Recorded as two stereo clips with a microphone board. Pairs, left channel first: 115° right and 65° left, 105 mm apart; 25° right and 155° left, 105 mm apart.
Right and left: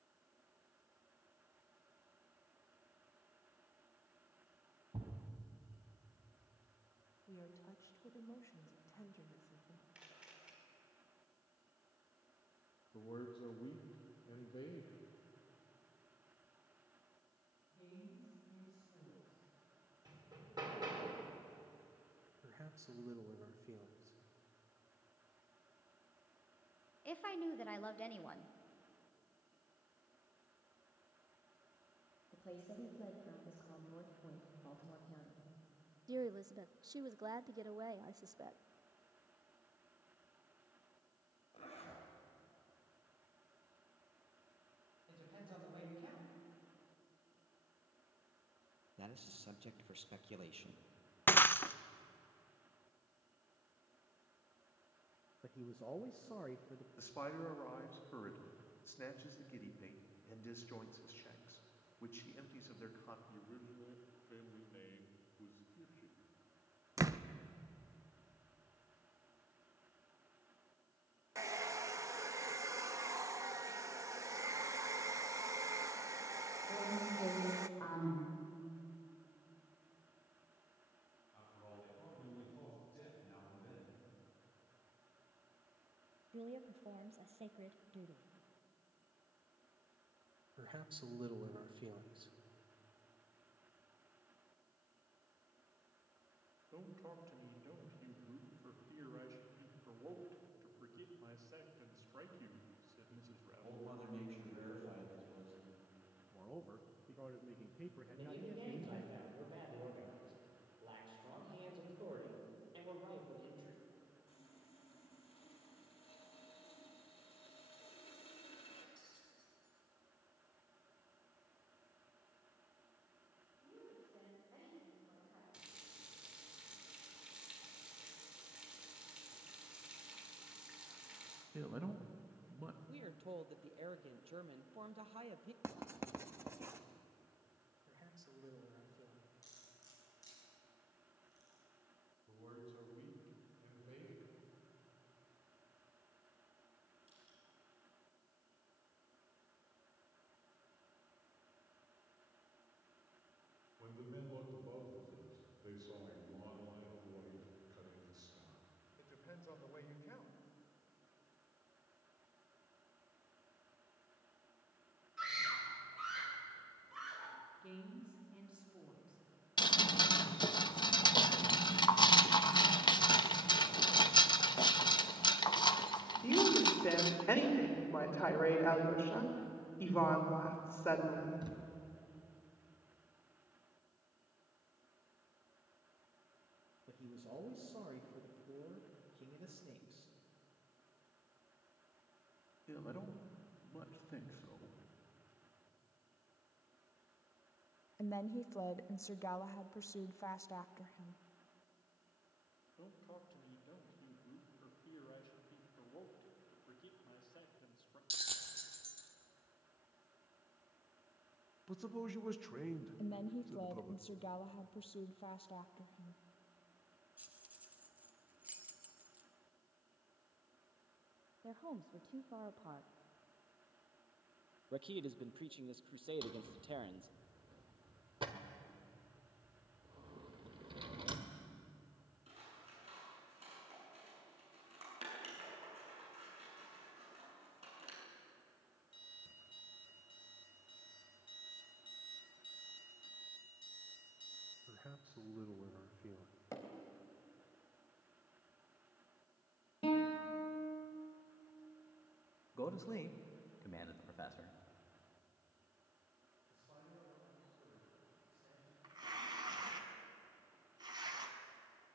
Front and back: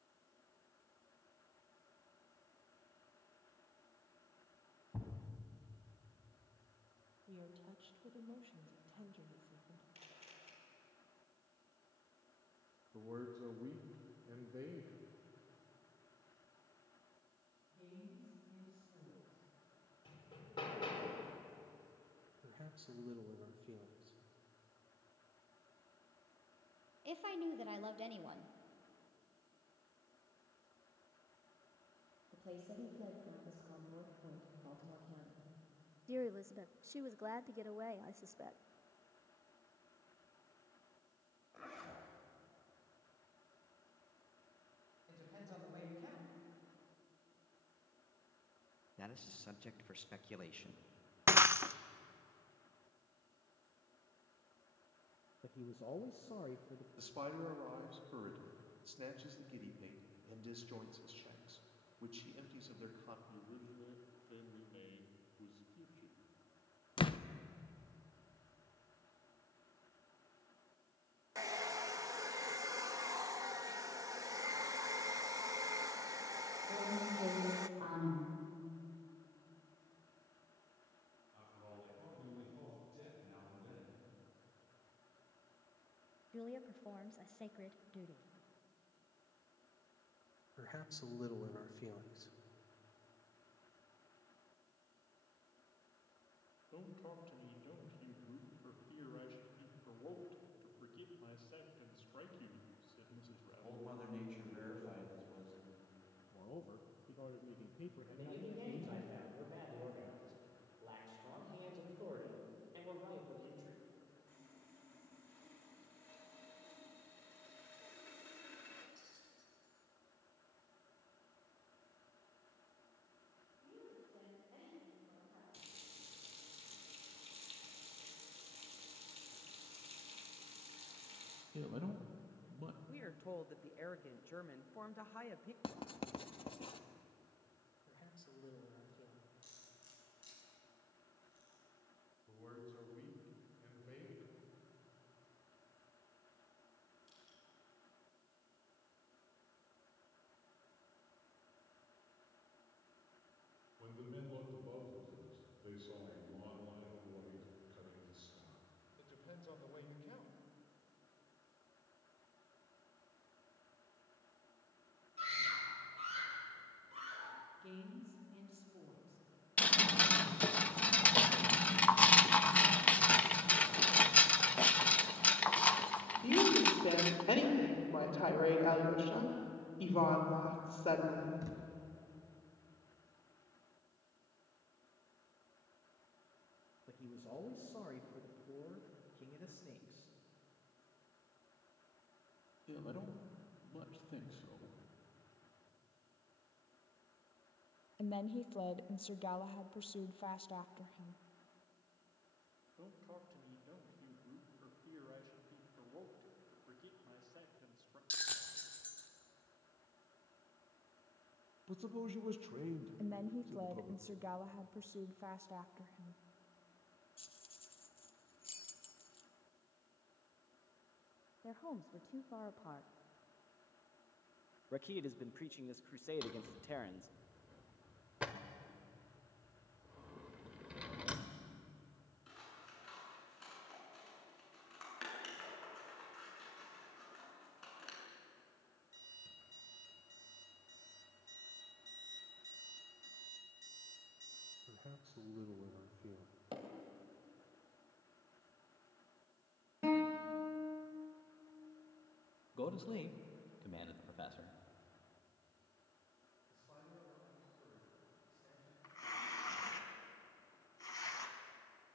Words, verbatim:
We are touched with emotions of tenderness and sympathy. The words are weak and vague. Pains and disturbance. Perhaps a little in our feelings. If I knew that I loved anyone. The place that he fled from is called North Point, Baltimore County. Dear Elizabeth, she was glad to get away, I suspect. It depends on the way you count. That is the subject for speculation. But he was always sorry for the... The spider arrives hurriedly, snatches the giddy pate, and disjoints his checks, which she empties of their copy. The original family name was Fishers. After all, they probably only call death now and then. Julia performs a sacred duty. Perhaps a little in our feelings. Don't talk to me, don't, you brute, for fear I should be provoked to forget my sect and strike you, said Missus Rattle. Old Mother Nature verified that question. Moreover, regarded reading paper had not yet been I found were badly organized, lacked strong hands of authority, and were rife with intrigue. Do you understand anything of what's happening? Still, I don't... What? We are told that the arrogant German formed a high opinion. Perhaps a little in our feelings. The words are weak and vague. When the men looked above the pit, they saw a long line of light cutting the sky. It depends on the way you count. Games and sports. Do you understand anything of my tirade, Alyosha? Ivan laughed suddenly. But he was always sorry for the poor king of the snakes. Still, I don't much think so. And then he fled, and Sir Galahad pursued fast after him. Don't talk to me, don't, you brute, for fear I should be provoked to forget my sect and strike. But suppose you was trained. And then he fled, and Sir Galahad pursued fast after him. Their homes were too far apart. Rakid has been preaching this crusade against the Terrans. Perhaps a little in our feelings. Go to sleep, commanded the professor. The spider arrives hurriedly, snatches...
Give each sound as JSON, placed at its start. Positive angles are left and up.
{"t": 4.9, "sound": "a thud", "azimuth_deg": 85, "distance_m": 3.5}
{"t": 7.3, "sound": "a woman speaking", "azimuth_deg": -175, "distance_m": 1.8}
{"t": 9.9, "sound": "a camera shutter", "azimuth_deg": 145, "distance_m": 4.5}
{"t": 12.9, "sound": "a man speaking", "azimuth_deg": -150, "distance_m": 1.7}
{"t": 17.7, "sound": "a woman speaking", "azimuth_deg": -170, "distance_m": 7.0}
{"t": 20.1, "sound": "hammering", "azimuth_deg": 20, "distance_m": 4.5}
{"t": 22.4, "sound": "a man speaking", "azimuth_deg": 130, "distance_m": 1.2}
{"t": 27.1, "sound": "a woman speaking", "azimuth_deg": 170, "distance_m": 1.4}
{"t": 32.3, "sound": "a woman speaking", "azimuth_deg": 180, "distance_m": 3.0}
{"t": 36.1, "sound": "a woman speaking", "azimuth_deg": 105, "distance_m": 0.5}
{"t": 41.5, "sound": "a zipper", "azimuth_deg": -115, "distance_m": 7.0}
{"t": 45.1, "sound": "a woman speaking", "azimuth_deg": 105, "distance_m": 7.5}
{"t": 49.0, "sound": "a man speaking", "azimuth_deg": 55, "distance_m": 1.5}
{"t": 51.3, "sound": "breaking glass", "azimuth_deg": -160, "distance_m": 0.5}
{"t": 55.4, "sound": "a man speaking", "azimuth_deg": -30, "distance_m": 0.9}
{"t": 57.0, "sound": "a man speaking", "azimuth_deg": 180, "distance_m": 2.5}
{"t": 63.3, "sound": "a man speaking", "azimuth_deg": -45, "distance_m": 2.5}
{"t": 67.0, "sound": "a door slam", "azimuth_deg": 10, "distance_m": 0.8}
{"t": 71.3, "sound": "a hair dryer", "azimuth_deg": 115, "distance_m": 0.8}
{"t": 76.7, "sound": "a woman speaking", "azimuth_deg": -175, "distance_m": 6.0}
{"t": 81.3, "sound": "a man speaking", "azimuth_deg": 175, "distance_m": 7.5}
{"t": 86.3, "sound": "a woman speaking", "azimuth_deg": 60, "distance_m": 1.2}
{"t": 90.6, "sound": "a man speaking", "azimuth_deg": 30, "distance_m": 1.4}
{"t": 96.7, "sound": "a man speaking", "azimuth_deg": 10, "distance_m": 3.0}
{"t": 103.6, "sound": "a man speaking", "azimuth_deg": 75, "distance_m": 7.0}
{"t": 106.3, "sound": "a man speaking", "azimuth_deg": -20, "distance_m": 1.5}
{"t": 108.1, "sound": "a man speaking", "azimuth_deg": 105, "distance_m": 6.0}
{"t": 114.3, "sound": "sawing", "azimuth_deg": -100, "distance_m": 4.0}
{"t": 119.0, "sound": "a bell", "azimuth_deg": -155, "distance_m": 8.0}
{"t": 123.6, "sound": "a woman speaking", "azimuth_deg": 120, "distance_m": 6.5}
{"t": 125.5, "sound": "a running tap", "azimuth_deg": 150, "distance_m": 3.5}
{"t": 131.5, "sound": "a man speaking", "azimuth_deg": 140, "distance_m": 1.5}
{"t": 132.9, "sound": "a woman speaking", "azimuth_deg": 45, "distance_m": 1.1}
{"t": 135.6, "sound": "writing", "azimuth_deg": 5, "distance_m": 1.3}
{"t": 137.9, "sound": "a man speaking", "azimuth_deg": 15, "distance_m": 2.5}
{"t": 139.4, "sound": "cutlery clinking", "azimuth_deg": -165, "distance_m": 7.0}
{"t": 142.3, "sound": "a man speaking", "azimuth_deg": 55, "distance_m": 5.5}
{"t": 147.1, "sound": "crushing", "azimuth_deg": 65, "distance_m": 8.0}
{"t": 153.8, "sound": "a man speaking", "azimuth_deg": 120, "distance_m": 5.5}
{"t": 159.0, "sound": "a woman speaking", "azimuth_deg": -50, "distance_m": 3.0}
{"t": 165.2, "sound": "a scream", "azimuth_deg": 150, "distance_m": 6.5}
{"t": 167.6, "sound": "a woman speaking", "azimuth_deg": 145, "distance_m": 4.0}
{"t": 169.6, "sound": "dripping", "azimuth_deg": -95, "distance_m": 0.8}
{"t": 176.2, "sound": "a woman speaking", "azimuth_deg": -45, "distance_m": 3.0}
{"t": 181.4, "sound": "a thud", "azimuth_deg": 105, "distance_m": 2.5}
{"t": 186.9, "sound": "a man speaking", "azimuth_deg": 50, "distance_m": 2.5}
{"t": 192.7, "sound": "a man speaking", "azimuth_deg": -45, "distance_m": 3.0}
{"t": 198.0, "sound": "a woman speaking", "azimuth_deg": -50, "distance_m": 0.8}
{"t": 202.8, "sound": "a man speaking", "azimuth_deg": -155, "distance_m": 2.5}
{"t": 208.1, "sound": "a bell", "azimuth_deg": 50, "distance_m": 2.0}
{"t": 211.7, "sound": "a man speaking", "azimuth_deg": 155, "distance_m": 1.6}
{"t": 213.0, "sound": "a woman speaking", "azimuth_deg": -140, "distance_m": 0.5}
{"t": 217.2, "sound": "keys jangling", "azimuth_deg": -5, "distance_m": 1.2}
{"t": 221.4, "sound": "a woman speaking", "azimuth_deg": 30, "distance_m": 0.6}
{"t": 224.7, "sound": "a man speaking", "azimuth_deg": 45, "distance_m": 0.6}
{"t": 226.2, "sound": "a drawer", "azimuth_deg": 80, "distance_m": 1.6}
{"t": 232.3, "sound": "scissors", "azimuth_deg": 65, "distance_m": 8.0}
{"t": 238.9, "sound": "an alarm clock", "azimuth_deg": -150, "distance_m": 3.5}
{"t": 244.7, "sound": "a man speaking", "azimuth_deg": 145, "distance_m": 0.9}
{"t": 246.5, "sound": "hammering", "azimuth_deg": -170, "distance_m": 3.0}
{"t": 249.8, "sound": "a guitar", "azimuth_deg": -140, "distance_m": 5.0}
{"t": 252.6, "sound": "a man speaking", "azimuth_deg": -50, "distance_m": 1.7}
{"t": 256.5, "sound": "a man speaking", "azimuth_deg": 60, "distance_m": 7.0}
{"t": 258.8, "sound": "tearing paper", "azimuth_deg": 25, "distance_m": 2.5}